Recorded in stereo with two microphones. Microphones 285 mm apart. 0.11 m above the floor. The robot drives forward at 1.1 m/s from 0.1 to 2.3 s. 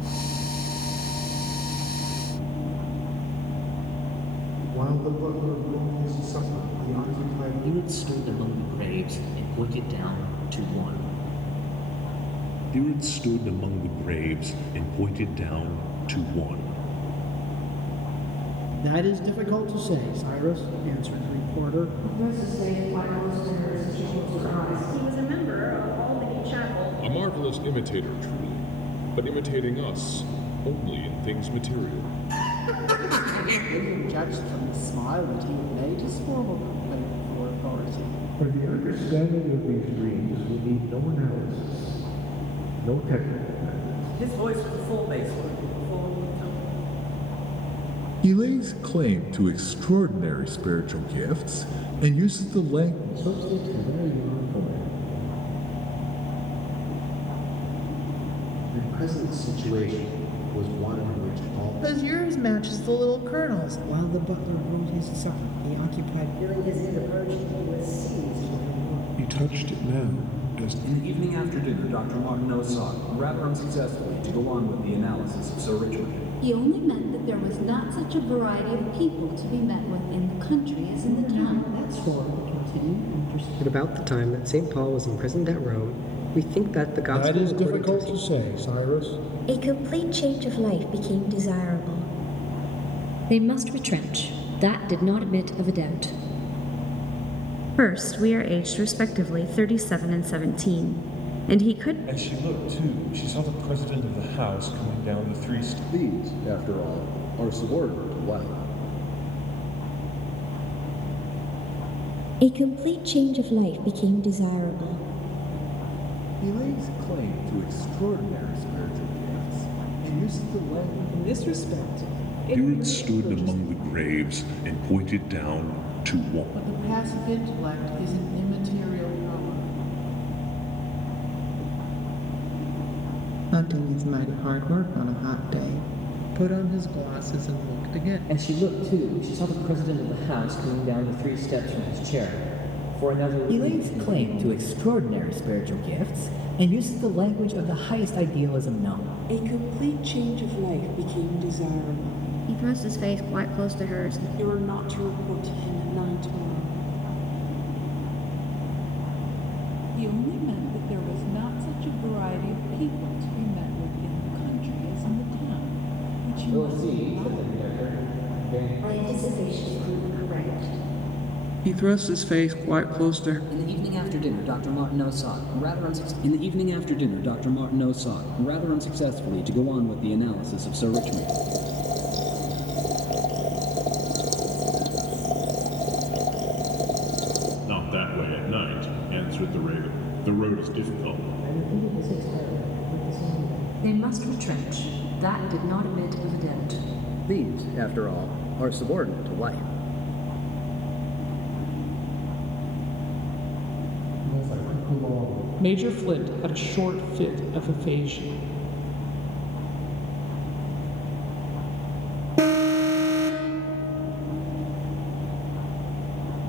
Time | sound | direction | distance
4.7 | a man speaking | 50° right (ahead or behind) | 6 m
7.6 | a man speaking | 60° right (ahead or behind) | 3.5 m
12.7 | a man speaking | 30° left (ahead or behind) | 2.0 m
18.8 | a man speaking | 45° right (ahead or behind) | 2.5 m
22.0 | a woman speaking | 75° right (ahead or behind) | 8 m
24.9 | a woman speaking | 45° right (ahead or behind) | 8 m
27.0 | a man speaking | 25° left (ahead or behind) | 1.4 m
32.3 | laughter | 60° right (ahead or behind) | 3.5 m
33.7 | a woman speaking | 55° right (ahead or behind) | 4 m
38.4 | a man speaking | 35° right (ahead or behind) | 5 m
44.2 | a man speaking | 55° right (ahead or behind) | 9.5 m
48.2 | a man speaking | 20° right (ahead or behind) | 1.2 m
53.0 | a man speaking | 60° right (ahead or behind) | 3.5 m
58.7 | a man speaking | 50° right (ahead or behind) | 4.5 m
61.8 | a woman speaking | 15° left (ahead or behind) | 1.3 m
63.9 | a man speaking | 25° right (ahead or behind) | 1.7 m
66.4 | a man speaking | 55° right (ahead or behind) | 9 m
69.2 | a man speaking | 5° right (ahead or behind) | 2.5 m
70.8 | a man speaking | 75° right (ahead or behind) | 6 m
76.4 | a woman speaking | 45° right (ahead or behind) | 4 m
81.1 | a woman speaking | 55° right (ahead or behind) | 2.5 m
83.6 | a man speaking | 5° right (ahead or behind) | 1.5 m
87.1 | a man speaking | 20° left (ahead or behind) | 1.3 m
89.5 | a woman speaking | 5° left (ahead or behind) | 1.8 m
93.3 | a woman speaking | 25° right (ahead or behind) | 1.8 m
97.8 | a woman speaking | centre (ahead or behind) | 1.3 m
102.1 | a man speaking | 30° right (ahead or behind) | 3.5 m
105.9 | a man speaking | 10° left (ahead or behind) | 2.5 m
112.4 | a woman speaking | 20° right (ahead or behind) | 1.2 m
116.4 | a man speaking | 15° left (ahead or behind) | 3 m
121.1 | a woman speaking | 30° left (ahead or behind) | 3 m
122.5 | a man speaking | 35° right (ahead or behind) | 1.7 m
126.5 | a woman speaking | 60° right (ahead or behind) | 4.5 m
133.5 | a woman speaking | 20° right (ahead or behind) | 1.7 m
136.2 | a woman speaking | 45° right (ahead or behind) | 1.9 m
138.3 | a man speaking | 10° right (ahead or behind) | 3 m
143.5 | a man speaking | 15° right (ahead or behind) | 2 m
149.3 | a woman speaking | 40° right (ahead or behind) | 3 m
152.5 | a woman speaking | 5° right (ahead or behind) | 1.2 m
154.4 | a woman speaking | 40° right (ahead or behind) | 3 m
160.0 | a woman speaking | 25° right (ahead or behind) | 4 m
166.5 | a man speaking | 20° right (ahead or behind) | 5.5 m
168.8 | a woman speaking | 50° right (ahead or behind) | 7.5 m
171.7 | a woman speaking | 5° right (ahead or behind) | 1.2 m
173.5 | a man speaking | 60° right (ahead or behind) | 3 m
176.2 | a man speaking | 20° left (ahead or behind) | 1.2 m
180.9 | boiling | 25° right (ahead or behind) | 1.1 m
187.7 | a man speaking | 55° right (ahead or behind) | 3.5 m
191.4 | a man speaking | 25° right (ahead or behind) | 5.5 m
193.8 | a woman speaking | 65° right (ahead or behind) | 5 m
197.3 | a man speaking | 5° left (ahead or behind) | 1.3 m
204.2 | a man speaking | 35° right (ahead or behind) | 4 m
205.6 | a woman speaking | 20° right (ahead or behind) | 2.5 m
212.4 | an alarm | 10° right (ahead or behind) | 2.5 m